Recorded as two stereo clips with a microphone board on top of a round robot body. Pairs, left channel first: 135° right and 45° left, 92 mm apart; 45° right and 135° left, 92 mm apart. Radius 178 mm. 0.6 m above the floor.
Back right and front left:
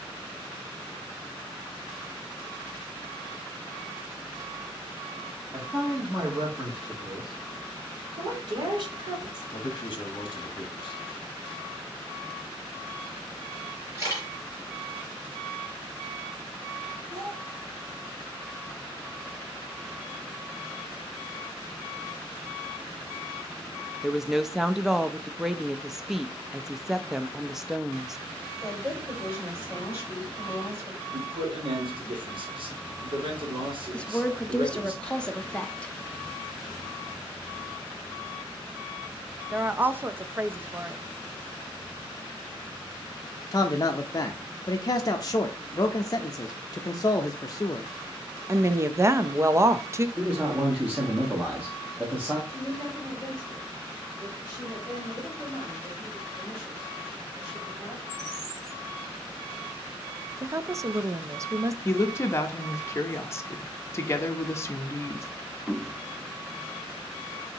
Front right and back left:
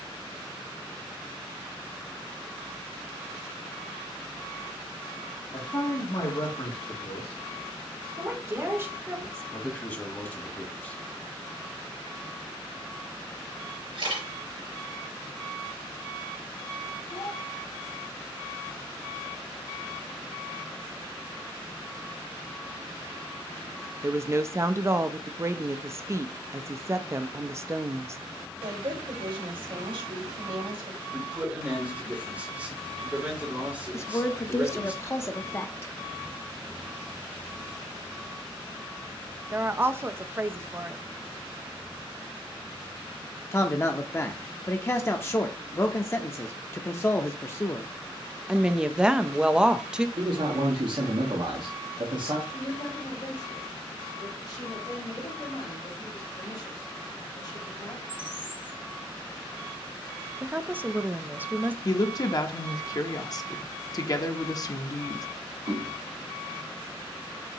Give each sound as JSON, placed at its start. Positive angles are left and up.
{"t": 5.5, "sound": "a man speaking", "azimuth_deg": -25, "distance_m": 2.0}
{"t": 8.2, "sound": "a woman speaking", "azimuth_deg": 80, "distance_m": 2.0}
{"t": 9.5, "sound": "a man speaking", "azimuth_deg": -105, "distance_m": 1.1}
{"t": 13.9, "sound": "a camera shutter", "azimuth_deg": 105, "distance_m": 3.5}
{"t": 17.1, "sound": "a child speaking", "azimuth_deg": -5, "distance_m": 1.7}
{"t": 24.0, "sound": "a woman speaking", "azimuth_deg": 125, "distance_m": 0.6}
{"t": 28.6, "sound": "a woman speaking", "azimuth_deg": 115, "distance_m": 3.5}
{"t": 31.1, "sound": "a man speaking", "azimuth_deg": 60, "distance_m": 1.7}
{"t": 33.9, "sound": "a woman speaking", "azimuth_deg": -65, "distance_m": 0.9}
{"t": 39.5, "sound": "a woman speaking", "azimuth_deg": 95, "distance_m": 0.6}
{"t": 43.5, "sound": "a man speaking", "azimuth_deg": -100, "distance_m": 0.7}
{"t": 48.5, "sound": "a woman speaking", "azimuth_deg": 60, "distance_m": 0.7}
{"t": 50.2, "sound": "a man speaking", "azimuth_deg": 115, "distance_m": 1.4}
{"t": 52.5, "sound": "a woman speaking", "azimuth_deg": -60, "distance_m": 2.0}
{"t": 58.1, "sound": "a bird", "azimuth_deg": 115, "distance_m": 4.0}
{"t": 60.4, "sound": "a woman speaking", "azimuth_deg": 75, "distance_m": 0.6}
{"t": 61.9, "sound": "a woman speaking", "azimuth_deg": -80, "distance_m": 0.8}
{"t": 65.7, "sound": "knocking", "azimuth_deg": 130, "distance_m": 1.4}